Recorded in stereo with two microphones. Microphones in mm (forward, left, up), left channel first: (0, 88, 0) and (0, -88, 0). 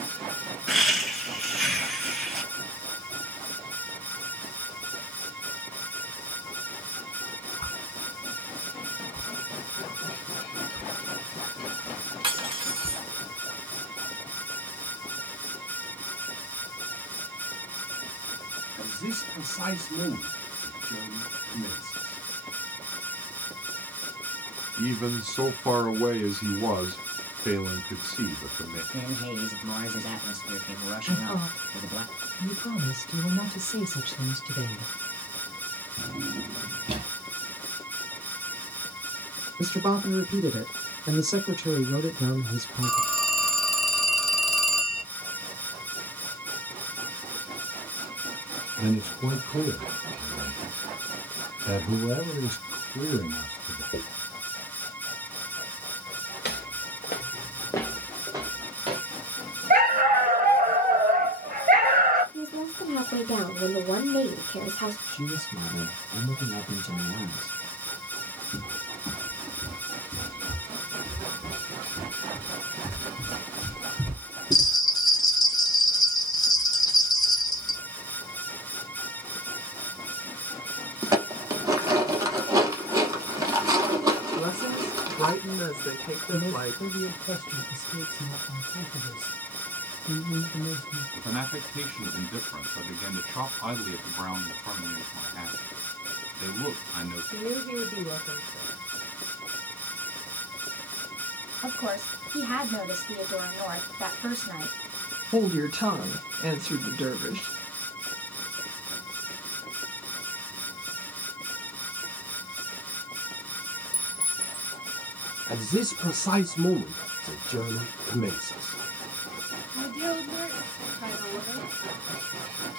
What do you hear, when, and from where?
0.7 s laughter: centre (ahead or behind), 2 m
7.6 s a whoosh: 35° left (ahead or behind), 1.2 m
12.2 s cutlery clinking: 30° right (ahead or behind), 0.7 m
18.8 s a man speaking: 15° left (ahead or behind), 2 m
24.8 s a man speaking: 10° right (ahead or behind), 1.0 m
28.9 s a man speaking: 5° right (ahead or behind), 1.2 m
31.0 s a woman speaking: 50° left (ahead or behind), 1.7 m
36.0 s a drawer: 35° right (ahead or behind), 1.6 m
39.6 s a man speaking: 20° right (ahead or behind), 1.4 m
42.8 s a phone ringing: centre (ahead or behind), 0.7 m
48.8 s a man speaking: 15° right (ahead or behind), 1.2 m
53.9 s a dropped coin: 50° left (ahead or behind), 1.5 m
56.5 s footsteps: 85° left, 1.4 m; by 59.0 s 40° right (ahead or behind), 1.5 m
59.7 s a dog barking: 55° right (ahead or behind), 1.0 m
62.3 s a woman speaking: 40° left (ahead or behind), 1.5 m
65.1 s a man speaking: 35° left (ahead or behind), 2 m
68.5 s a cupboard door: 10° right (ahead or behind), 1.5 m
74.5 s a bell: 25° left (ahead or behind), 1.0 m
81.0 s dishes clattering: 20° right (ahead or behind), 1.0 m
84.4 s a woman speaking: 15° left (ahead or behind), 1.1 m
86.3 s a man speaking: 50° left (ahead or behind), 1.6 m
91.2 s a man speaking: 5° right (ahead or behind), 1.5 m
97.3 s a woman speaking: 15° left (ahead or behind), 1.2 m
101.6 s a woman speaking: 5° right (ahead or behind), 1.3 m
105.3 s a woman speaking: 5° right (ahead or behind), 1.1 m
113.9 s a clink: 25° left (ahead or behind), 1.7 m
115.5 s a man speaking: 25° left (ahead or behind), 1.2 m
119.7 s a woman speaking: 25° right (ahead or behind), 1.9 m